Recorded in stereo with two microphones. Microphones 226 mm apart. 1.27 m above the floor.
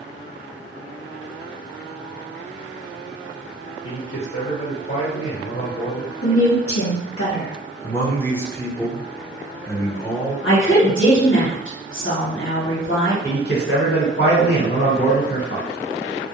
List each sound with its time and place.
3.8 s a man speaking: 50° left (ahead or behind), 1.1 m
6.2 s a woman speaking: 80° left, 1.0 m
7.8 s a man speaking: 10° left (ahead or behind), 0.6 m
10.4 s a woman speaking: 60° left (ahead or behind), 1.1 m
13.2 s a man speaking: 45° left (ahead or behind), 1.3 m